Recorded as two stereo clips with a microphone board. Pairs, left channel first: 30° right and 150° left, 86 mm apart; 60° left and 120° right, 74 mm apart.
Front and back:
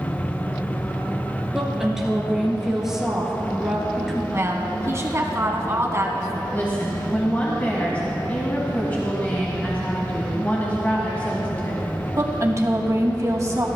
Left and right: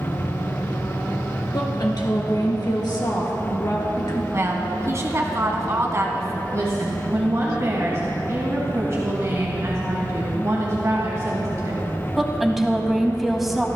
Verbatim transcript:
Cook until grain feels soft and rub between. Well, he should have thought of all that before. Listen, when one bears an irreproachable name as I do, one is rather sensitive. Cook until a grain feels soft.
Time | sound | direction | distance
1.5 | a woman speaking | 65° left | 3 m
4.3 | a woman speaking | 160° right | 1.6 m
6.5 | a woman speaking | 95° right | 1.9 m
12.2 | a woman speaking | 155° left | 1.7 m